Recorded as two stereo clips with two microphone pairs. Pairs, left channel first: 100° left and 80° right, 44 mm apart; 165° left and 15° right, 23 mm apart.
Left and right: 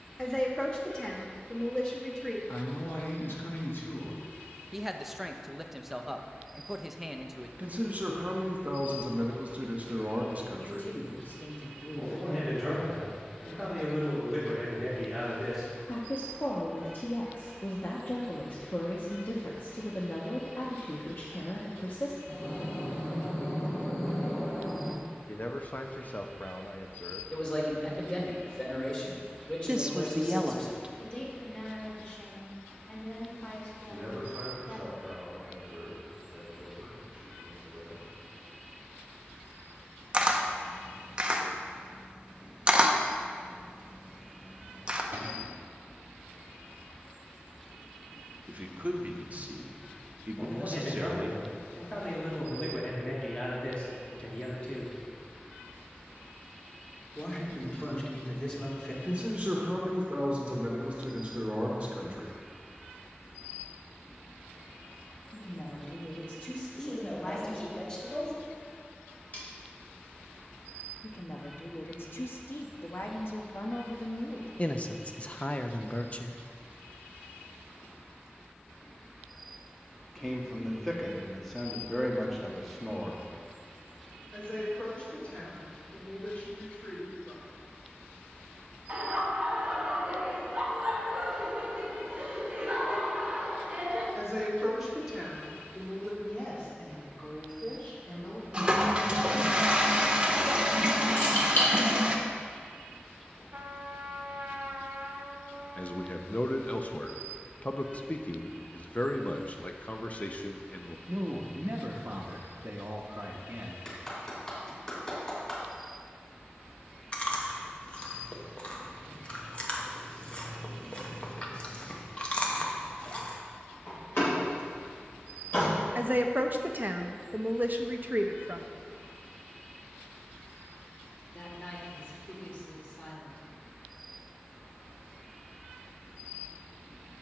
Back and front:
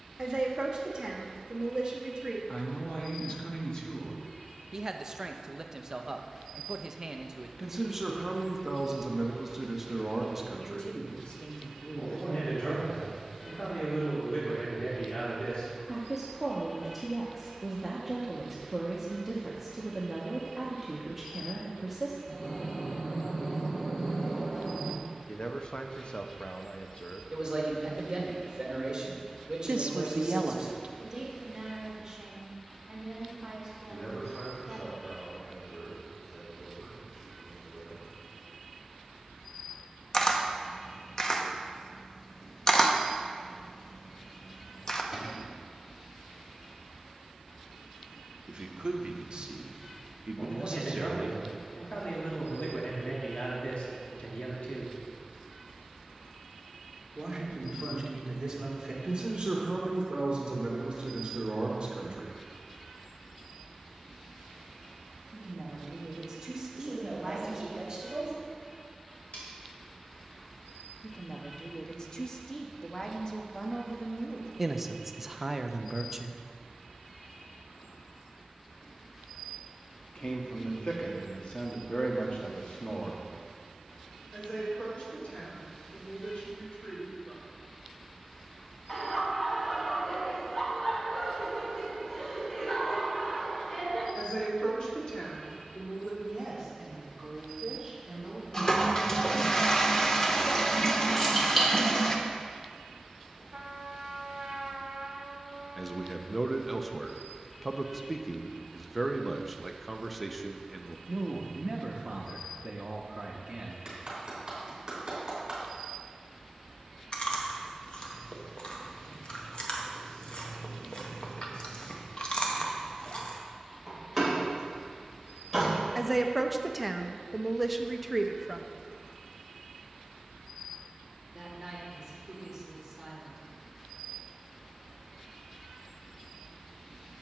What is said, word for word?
As I approached the town, the militia retreated. I know Aine is coming too. He had the strength to lift himself up and put his hand into it. Consider, sir, how many thousands of medical students there are in this country. Well, one had a drunk. Probably a little liquor had emptied out of this. At this point, T X was that gentleman's curious indifference to the benevolent attitude which Hannah had persisted. He never signed for South Brown, I observed. It was like an epidemic of veneration. Which this was the yellow. The date for the narrow of the shame, and then the pious blood. He never signed for South Brown, I observed. If he could be conceived, he would well, necessarily. Probably a little liquid had emptied out of this to the other two. Why have you plunged into this love affair? Consider, sir, how many thousands of medical students there are in this country. No, it's too steep. No, why do you eat vegetables? We can never do it. It's too steep. The wagons will run over the mule. Innocence is higher than virtue. Came from the thicket and it sounded very much like a snore. As they approached the town, the militia retreated. As they approached the town, the militia, yes, and goldfish and little. As we have noted elsewhere, public speaking is very much like conversation and no, never, Father, they all cried again. As they approached the town, the militia retreated from it. That night was hideously silent.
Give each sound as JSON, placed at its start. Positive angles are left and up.
{"t": 0.2, "sound": "a woman speaking", "azimuth_deg": 35, "distance_m": 1.2}
{"t": 2.5, "sound": "a man speaking", "azimuth_deg": 115, "distance_m": 1.3}
{"t": 4.7, "sound": "a man speaking", "azimuth_deg": 0, "distance_m": 0.5}
{"t": 7.6, "sound": "a man speaking", "azimuth_deg": -85, "distance_m": 0.9}
{"t": 10.6, "sound": "a man speaking", "azimuth_deg": 120, "distance_m": 1.3}
{"t": 12.0, "sound": "a man speaking", "azimuth_deg": -160, "distance_m": 2.5}
{"t": 15.9, "sound": "a woman speaking", "azimuth_deg": 65, "distance_m": 0.9}
{"t": 22.3, "sound": "breathing", "azimuth_deg": 120, "distance_m": 3.0}
{"t": 25.3, "sound": "a man speaking", "azimuth_deg": 135, "distance_m": 0.6}
{"t": 27.3, "sound": "a man speaking", "azimuth_deg": 40, "distance_m": 2.5}
{"t": 29.7, "sound": "a woman speaking", "azimuth_deg": -15, "distance_m": 0.7}
{"t": 31.0, "sound": "a woman speaking", "azimuth_deg": 55, "distance_m": 1.9}
{"t": 33.8, "sound": "a man speaking", "azimuth_deg": -130, "distance_m": 2.0}
{"t": 40.1, "sound": "a camera shutter", "azimuth_deg": -135, "distance_m": 0.6}
{"t": 45.1, "sound": "a cupboard door", "azimuth_deg": -115, "distance_m": 1.4}
{"t": 48.5, "sound": "a man speaking", "azimuth_deg": -40, "distance_m": 0.8}
{"t": 50.4, "sound": "a man speaking", "azimuth_deg": 165, "distance_m": 1.4}
{"t": 57.1, "sound": "a man speaking", "azimuth_deg": 45, "distance_m": 1.9}
{"t": 59.0, "sound": "a man speaking", "azimuth_deg": -35, "distance_m": 1.1}
{"t": 65.3, "sound": "a woman speaking", "azimuth_deg": 60, "distance_m": 2.0}
{"t": 66.7, "sound": "a woman speaking", "azimuth_deg": 40, "distance_m": 3.5}
{"t": 69.3, "sound": "cutlery clinking", "azimuth_deg": 155, "distance_m": 2.0}
{"t": 71.0, "sound": "a woman speaking", "azimuth_deg": 105, "distance_m": 1.0}
{"t": 74.6, "sound": "a man speaking", "azimuth_deg": 60, "distance_m": 0.5}
{"t": 80.2, "sound": "a man speaking", "azimuth_deg": -170, "distance_m": 1.2}
{"t": 84.3, "sound": "a woman speaking", "azimuth_deg": 160, "distance_m": 3.0}
{"t": 88.9, "sound": "laughter", "azimuth_deg": -135, "distance_m": 1.7}
{"t": 94.2, "sound": "a woman speaking", "azimuth_deg": -155, "distance_m": 2.0}
{"t": 96.2, "sound": "a woman speaking", "azimuth_deg": 80, "distance_m": 2.0}
{"t": 98.5, "sound": "a toilet flushing", "azimuth_deg": -140, "distance_m": 0.7}
{"t": 101.2, "sound": "keys jangling", "azimuth_deg": 75, "distance_m": 1.9}
{"t": 103.5, "sound": "a trumpet", "azimuth_deg": -50, "distance_m": 1.1}
{"t": 105.8, "sound": "a man speaking", "azimuth_deg": 75, "distance_m": 0.6}
{"t": 111.1, "sound": "a man speaking", "azimuth_deg": -60, "distance_m": 0.7}
{"t": 113.8, "sound": "a clap", "azimuth_deg": 35, "distance_m": 3.0}
{"t": 117.1, "sound": "chewing", "azimuth_deg": 150, "distance_m": 0.9}
{"t": 123.9, "sound": "a door slam", "azimuth_deg": 75, "distance_m": 3.5}
{"t": 126.0, "sound": "a woman speaking", "azimuth_deg": -105, "distance_m": 0.5}
{"t": 131.3, "sound": "a woman speaking", "azimuth_deg": 55, "distance_m": 2.5}